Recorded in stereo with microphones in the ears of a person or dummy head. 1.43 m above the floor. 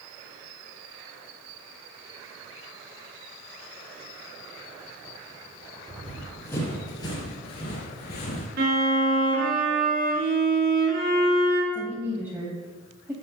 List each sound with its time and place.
5.9 s running footsteps: 10° left (ahead or behind), 2.5 m; by 8.5 s 35° left (ahead or behind), 1.7 m
8.6 s a violin: 50° right (ahead or behind), 2.5 m
11.7 s a woman speaking: 10° right (ahead or behind), 2.5 m